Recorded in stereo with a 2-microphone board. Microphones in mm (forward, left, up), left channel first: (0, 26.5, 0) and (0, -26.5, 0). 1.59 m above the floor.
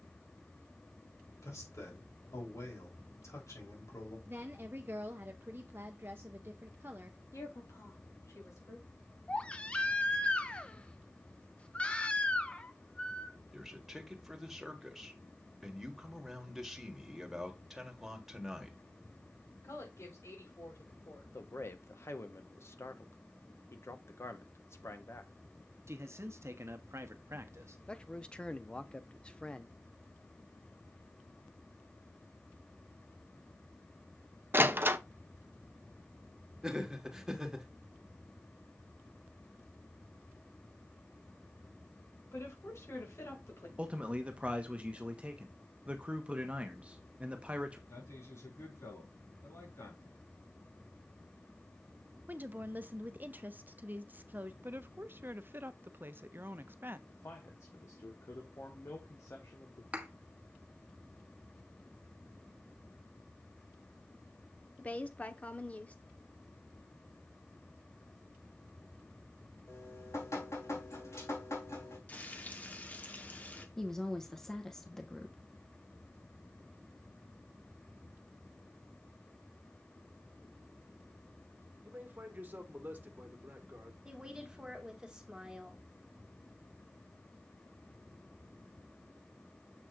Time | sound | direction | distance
1.4 | a man speaking | 80° left | 3.5 m
4.3 | a woman speaking | 40° right (ahead or behind) | 0.6 m
7.3 | a woman speaking | 70° left (ahead or behind) | 3.5 m
9.3 | a baby crying | 25° left (ahead or behind) | 0.6 m
13.5 | a man speaking | 5° right (ahead or behind) | 1.6 m
19.6 | a woman speaking | 70° left (ahead or behind) | 4 m
21.3 | a man speaking | 55° left (ahead or behind) | 1.0 m
25.9 | a man speaking | 60° right (ahead or behind) | 0.8 m
27.9 | a man speaking | 20° left (ahead or behind) | 0.7 m
34.5 | a door slam | 40° right (ahead or behind) | 0.5 m
36.6 | laughter | 10° right (ahead or behind) | 1.4 m
42.3 | a woman speaking | 60° left (ahead or behind) | 2.5 m
43.8 | a man speaking | 25° right (ahead or behind) | 0.8 m
47.9 | a man speaking | 65° left (ahead or behind) | 4 m
52.3 | a woman speaking | 35° right (ahead or behind) | 0.6 m
54.6 | a woman speaking | 40° right (ahead or behind) | 0.5 m
57.1 | a man speaking | 65° left (ahead or behind) | 1.2 m
59.9 | a thud | 25° right (ahead or behind) | 1.1 m
64.8 | a woman speaking | 25° left (ahead or behind) | 0.9 m
69.7 | dripping | 70° left (ahead or behind) | 3.5 m
72.1 | frying | 35° left (ahead or behind) | 0.9 m
73.8 | a woman speaking | 10° left (ahead or behind) | 1.0 m
81.8 | a man speaking | 35° right (ahead or behind) | 1.6 m
84.0 | a woman speaking | 15° right (ahead or behind) | 1.7 m